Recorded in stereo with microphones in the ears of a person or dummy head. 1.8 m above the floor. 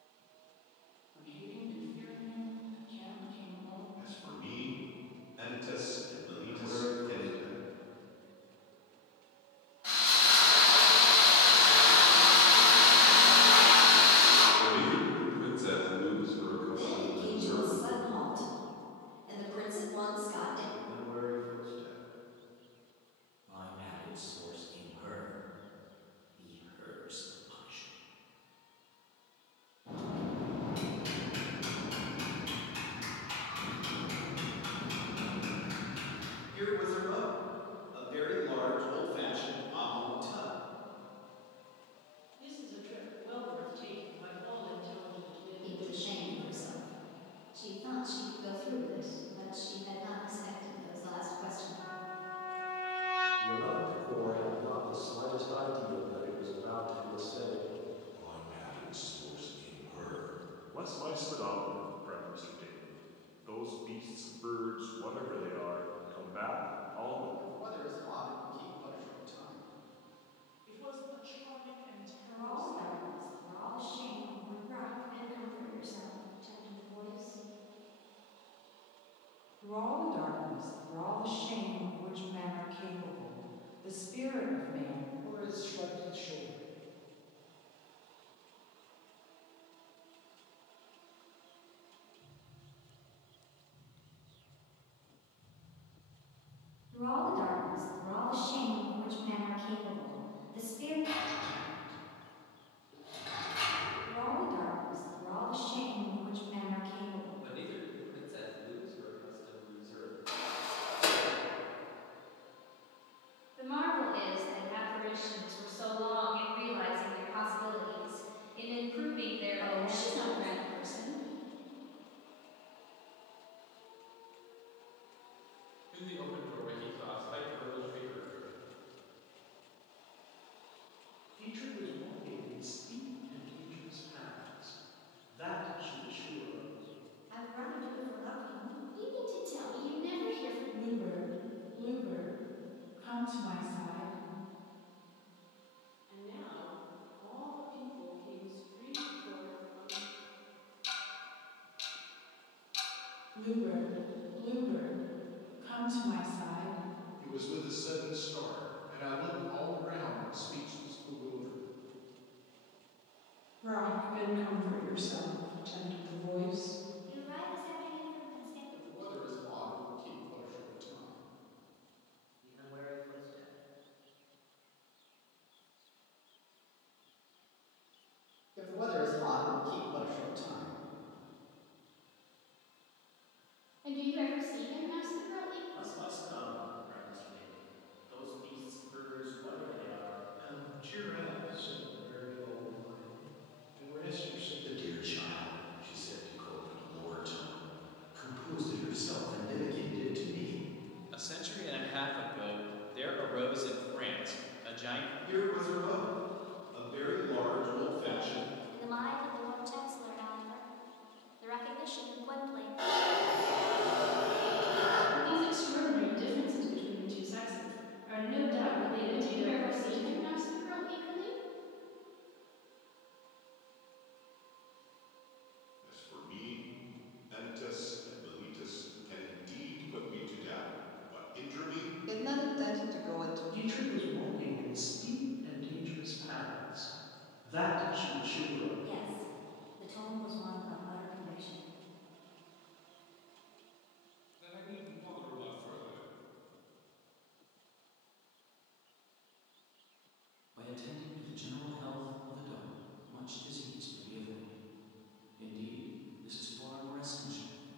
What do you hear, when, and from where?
1.1 s a woman speaking: 5° left (ahead or behind), 1.9 m
4.0 s a man speaking: 10° right (ahead or behind), 1.9 m
6.3 s a man speaking: 20° right (ahead or behind), 1.7 m
9.8 s sawing: 10° right (ahead or behind), 1.8 m
14.6 s a man speaking: 45° left (ahead or behind), 1.3 m
16.7 s a woman speaking: 20° right (ahead or behind), 0.8 m
20.7 s a man speaking: 35° right (ahead or behind), 0.8 m
23.5 s a man speaking: 40° right (ahead or behind), 0.8 m
29.9 s a bell: 35° right (ahead or behind), 1.6 m
36.5 s a man speaking: 80° left, 1.6 m
42.4 s a woman speaking: 45° right (ahead or behind), 0.9 m
45.6 s a woman speaking: 55° right (ahead or behind), 1.3 m
51.8 s a trumpet: 75° right (ahead or behind), 1.0 m
53.4 s a man speaking: 60° right (ahead or behind), 0.8 m
58.1 s a man speaking: centre (ahead or behind), 2.0 m
60.7 s a man speaking: 10° right (ahead or behind), 0.5 m
67.4 s a man speaking: 10° left (ahead or behind), 1.6 m
70.7 s a woman speaking: 40° right (ahead or behind), 1.0 m
72.3 s a woman speaking: 70° left (ahead or behind), 1.7 m
74.7 s a woman speaking: 30° right (ahead or behind), 0.8 m
79.6 s a woman speaking: centre (ahead or behind), 0.9 m
85.2 s a man speaking: 25° left (ahead or behind), 0.8 m
92.2 s an explosion: 30° left (ahead or behind), 0.8 m
96.9 s a woman speaking: 70° right (ahead or behind), 1.6 m
101.0 s a drawer: 35° left (ahead or behind), 1.9 m
104.0 s a woman speaking: 30° left (ahead or behind), 1.3 m
107.4 s a man speaking: 40° left (ahead or behind), 0.7 m
110.3 s a sliding door: 85° left, 0.6 m
113.6 s a woman speaking: 15° right (ahead or behind), 1.2 m
119.6 s a woman speaking: 60° right (ahead or behind), 1.9 m
125.9 s a man speaking: 10° left (ahead or behind), 1.9 m
131.4 s a woman speaking: centre (ahead or behind), 1.2 m
137.3 s a woman speaking: 40° right (ahead or behind), 0.9 m
138.9 s a woman speaking: 60° right (ahead or behind), 1.2 m
140.7 s a woman speaking: 15° left (ahead or behind), 1.2 m
146.1 s a woman speaking: 5° right (ahead or behind), 0.8 m
148.9 s ticking: 30° left (ahead or behind), 0.5 m
153.3 s a woman speaking: 45° right (ahead or behind), 1.1 m
157.2 s a man speaking: 5° right (ahead or behind), 1.6 m
163.6 s a woman speaking: 60° right (ahead or behind), 1.9 m
167.1 s a woman speaking: 35° right (ahead or behind), 1.8 m
168.7 s a man speaking: 30° left (ahead or behind), 1.3 m
172.4 s a man speaking: 80° right, 0.8 m
178.6 s a man speaking: 25° right (ahead or behind), 1.9 m
183.8 s a woman speaking: 20° right (ahead or behind), 0.7 m
185.7 s a man speaking: 30° right (ahead or behind), 1.4 m
190.4 s a man speaking: 75° left (ahead or behind), 1.5 m
194.6 s a man speaking: 5° left (ahead or behind), 1.8 m
201.1 s a man speaking: 5° right (ahead or behind), 0.6 m
205.3 s a man speaking: 30° right (ahead or behind), 1.6 m
208.7 s a woman speaking: 75° left (ahead or behind), 0.7 m
212.8 s a zipper: 5° left (ahead or behind), 1.8 m
215.1 s a woman speaking: 55° right (ahead or behind), 1.5 m
219.1 s a woman speaking: 10° right (ahead or behind), 1.1 m
225.8 s a man speaking: 35° left (ahead or behind), 1.6 m
232.1 s a woman speaking: 20° right (ahead or behind), 0.6 m
233.5 s a woman speaking: 30° right (ahead or behind), 1.3 m
238.8 s a woman speaking: 30° left (ahead or behind), 0.9 m
244.4 s a man speaking: 50° left (ahead or behind), 1.2 m
250.5 s a man speaking: 80° right, 1.0 m